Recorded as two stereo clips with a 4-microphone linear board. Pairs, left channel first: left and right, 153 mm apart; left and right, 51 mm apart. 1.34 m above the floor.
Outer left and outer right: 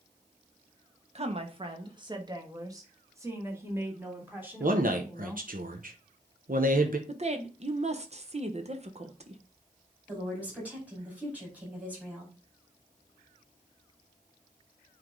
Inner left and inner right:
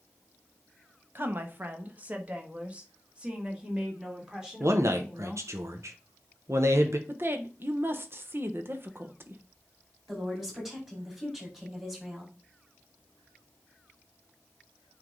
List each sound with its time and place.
1.1 s a woman speaking: 45° right (ahead or behind), 1.2 m; by 5.5 s 10° right (ahead or behind), 3 m
4.6 s a man speaking: 65° right (ahead or behind), 1.1 m
7.1 s a woman speaking: 45° right (ahead or behind), 1.1 m
10.1 s a woman speaking: 10° right (ahead or behind), 4.5 m